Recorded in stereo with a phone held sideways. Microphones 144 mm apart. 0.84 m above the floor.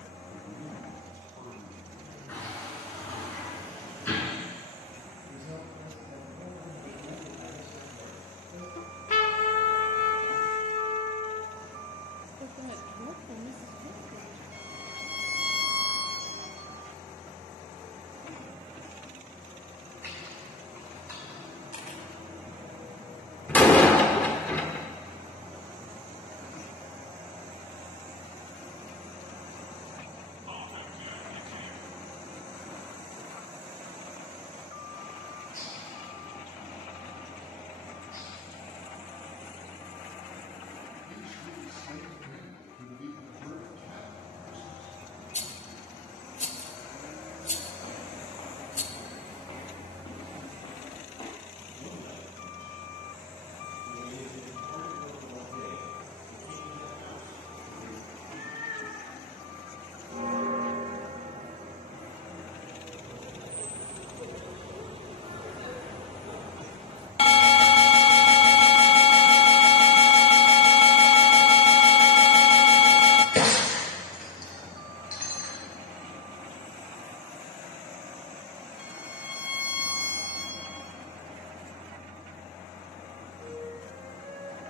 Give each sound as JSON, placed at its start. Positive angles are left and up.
{"t": 0.3, "sound": "a man speaking", "side_deg": 75, "distance_m": 4.0}
{"t": 2.3, "sound": "a sliding door", "side_deg": 15, "distance_m": 4.5}
{"t": 5.2, "sound": "a man speaking", "side_deg": -70, "distance_m": 5.0}
{"t": 8.8, "sound": "a trumpet", "side_deg": 60, "distance_m": 1.0}
{"t": 12.4, "sound": "a woman speaking", "side_deg": -50, "distance_m": 1.2}
{"t": 14.5, "sound": "a violin", "side_deg": -10, "distance_m": 2.0}
{"t": 20.0, "sound": "typing on a keyboard", "side_deg": -15, "distance_m": 7.5}
{"t": 21.7, "sound": "a camera shutter", "side_deg": 65, "distance_m": 1.8}
{"t": 23.5, "sound": "a door slam", "side_deg": 10, "distance_m": 1.2}
{"t": 30.5, "sound": "whispering", "side_deg": -40, "distance_m": 1.4}
{"t": 35.5, "sound": "dishes clattering", "side_deg": 75, "distance_m": 4.0}
{"t": 41.1, "sound": "a man speaking", "side_deg": 5, "distance_m": 7.5}
{"t": 45.3, "sound": "a rattle", "side_deg": 55, "distance_m": 0.8}
{"t": 47.8, "sound": "footsteps", "side_deg": 40, "distance_m": 3.0}
{"t": 51.8, "sound": "a man speaking", "side_deg": 85, "distance_m": 6.0}
{"t": 58.1, "sound": "a cat meowing", "side_deg": 80, "distance_m": 3.0}
{"t": 60.1, "sound": "a bell", "side_deg": -60, "distance_m": 1.0}
{"t": 62.9, "sound": "laughter", "side_deg": -45, "distance_m": 1.8}
{"t": 67.2, "sound": "an alarm", "side_deg": 45, "distance_m": 0.6}
{"t": 73.3, "sound": "breaking glass", "side_deg": 75, "distance_m": 3.0}
{"t": 78.8, "sound": "a violin", "side_deg": -10, "distance_m": 1.0}
{"t": 83.4, "sound": "a flute", "side_deg": -35, "distance_m": 6.0}